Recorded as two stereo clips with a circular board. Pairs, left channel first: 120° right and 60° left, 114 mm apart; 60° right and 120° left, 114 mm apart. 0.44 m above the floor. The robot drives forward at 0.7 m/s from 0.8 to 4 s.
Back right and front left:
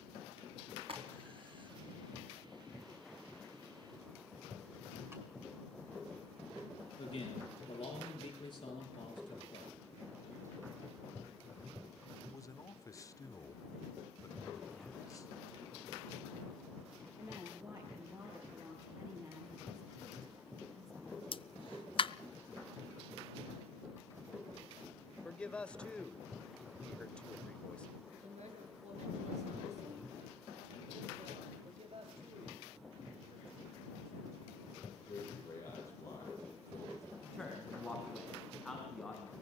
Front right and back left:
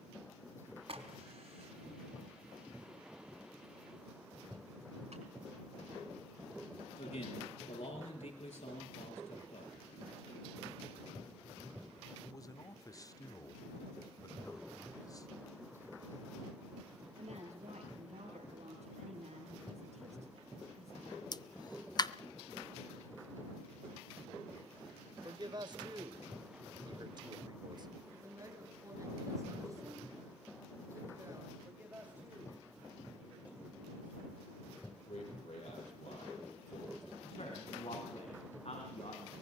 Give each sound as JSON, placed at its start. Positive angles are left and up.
{"t": 0.9, "sound": "a crack", "azimuth_deg": 90, "distance_m": 3.0}
{"t": 7.0, "sound": "a man speaking", "azimuth_deg": -75, "distance_m": 7.5}
{"t": 12.3, "sound": "a man speaking", "azimuth_deg": -90, "distance_m": 0.8}
{"t": 17.2, "sound": "a woman speaking", "azimuth_deg": 120, "distance_m": 8.0}
{"t": 21.3, "sound": "a pop", "azimuth_deg": -105, "distance_m": 0.6}
{"t": 25.2, "sound": "a man speaking", "azimuth_deg": 160, "distance_m": 1.4}
{"t": 28.1, "sound": "a woman speaking", "azimuth_deg": 60, "distance_m": 6.0}
{"t": 31.6, "sound": "a man speaking", "azimuth_deg": 45, "distance_m": 2.5}
{"t": 35.1, "sound": "a man speaking", "azimuth_deg": -55, "distance_m": 8.5}
{"t": 37.2, "sound": "a man speaking", "azimuth_deg": -35, "distance_m": 4.0}